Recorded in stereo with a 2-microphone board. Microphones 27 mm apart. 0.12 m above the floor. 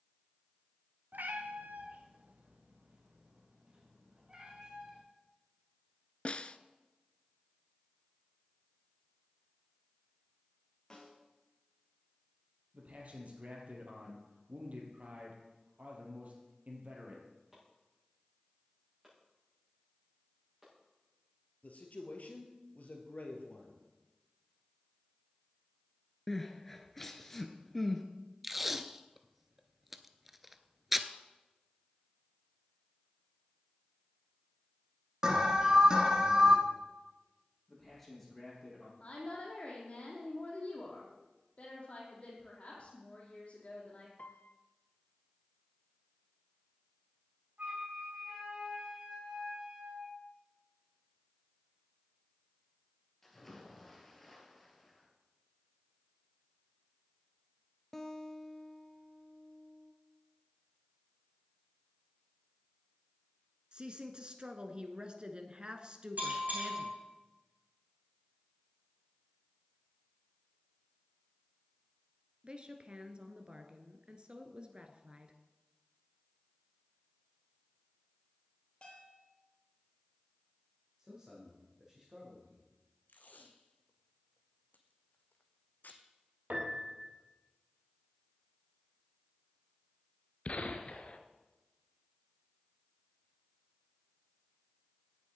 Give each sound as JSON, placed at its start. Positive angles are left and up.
{"t": 1.1, "sound": "a cat meowing", "side_deg": -85, "distance_m": 2.0}
{"t": 6.2, "sound": "a snare drum", "side_deg": 40, "distance_m": 0.5}
{"t": 10.9, "sound": "a snare drum", "side_deg": 20, "distance_m": 6.0}
{"t": 12.7, "sound": "a man speaking", "side_deg": -55, "distance_m": 4.0}
{"t": 17.5, "sound": "chopping", "side_deg": -15, "distance_m": 8.0}
{"t": 21.6, "sound": "a man speaking", "side_deg": 60, "distance_m": 2.5}
{"t": 26.3, "sound": "crying", "side_deg": 10, "distance_m": 1.2}
{"t": 28.4, "sound": "tape being pulled", "side_deg": -10, "distance_m": 0.7}
{"t": 35.2, "sound": "an alarm", "side_deg": -30, "distance_m": 1.5}
{"t": 37.7, "sound": "a man speaking", "side_deg": 5, "distance_m": 8.0}
{"t": 39.0, "sound": "a woman speaking", "side_deg": 50, "distance_m": 5.0}
{"t": 44.2, "sound": "a piano", "side_deg": 65, "distance_m": 0.8}
{"t": 47.6, "sound": "a flute", "side_deg": -60, "distance_m": 5.0}
{"t": 53.2, "sound": "a splash", "side_deg": 5, "distance_m": 2.5}
{"t": 57.9, "sound": "a guitar", "side_deg": 10, "distance_m": 1.2}
{"t": 63.7, "sound": "a woman speaking", "side_deg": -35, "distance_m": 1.3}
{"t": 66.2, "sound": "a bell", "side_deg": -65, "distance_m": 4.0}
{"t": 72.4, "sound": "a woman speaking", "side_deg": -40, "distance_m": 1.5}
{"t": 78.8, "sound": "a bell", "side_deg": 35, "distance_m": 4.0}
{"t": 81.0, "sound": "a man speaking", "side_deg": -20, "distance_m": 4.5}
{"t": 83.1, "sound": "tape being pulled", "side_deg": 75, "distance_m": 1.3}
{"t": 86.5, "sound": "a piano", "side_deg": -65, "distance_m": 2.5}
{"t": 90.5, "sound": "a gunshot", "side_deg": 50, "distance_m": 1.1}